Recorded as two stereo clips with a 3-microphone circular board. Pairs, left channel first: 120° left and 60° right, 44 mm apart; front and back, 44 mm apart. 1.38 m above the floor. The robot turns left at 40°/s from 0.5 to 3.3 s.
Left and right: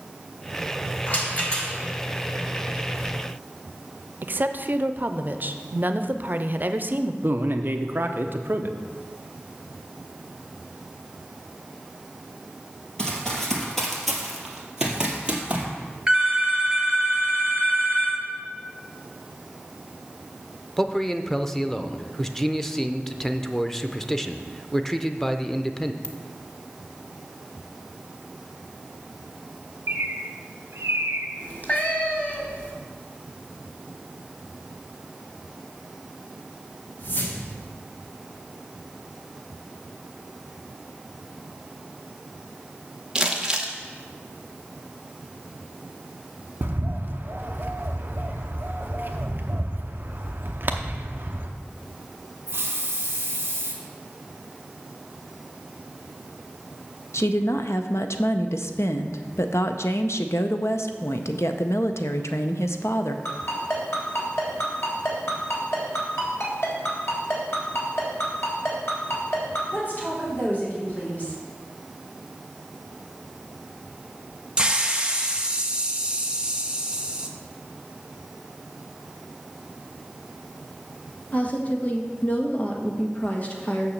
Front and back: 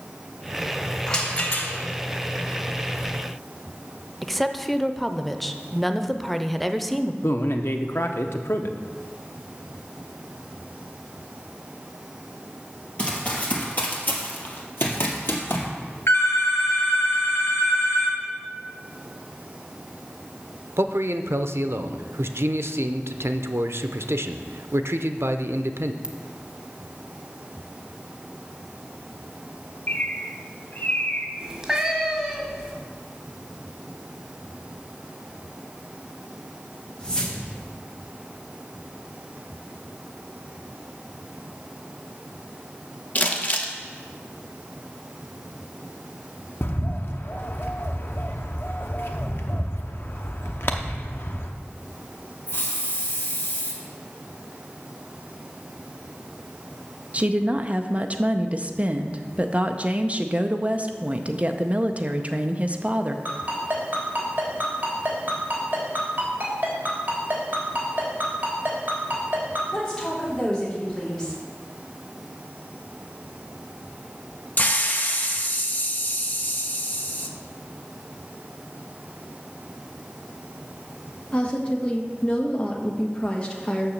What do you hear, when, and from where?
1.1 s a rattle: 70° left, 1.5 m; by 1.8 s 45° left, 1.5 m
4.2 s a woman speaking: 90° right, 0.6 m
7.2 s a man speaking: 20° right, 0.8 m
13.0 s running footsteps: 55° left, 2 m; by 15.7 s straight ahead, 2.5 m
16.1 s a phone ringing: 15° left, 1.6 m
20.8 s a man speaking: 160° right, 0.6 m
26.0 s a ringtone: 135° left, 0.7 m
29.9 s a bird: 50° right, 0.7 m
31.4 s a cat meowing: 110° left, 1.5 m
37.0 s a whoosh: 70° left, 1.6 m
43.1 s crumpling: 5° left, 1.0 m
46.6 s a bird: 25° right, 0.8 m
52.5 s a hiss: 30° right, 1.8 m
57.1 s a woman speaking: 120° left, 0.6 m
63.2 s a ringtone: 130° left, 3.5 m
69.7 s a woman speaking: 70° left, 3.5 m
74.6 s a hiss: straight ahead, 0.7 m
81.3 s a woman speaking: 65° left, 1.3 m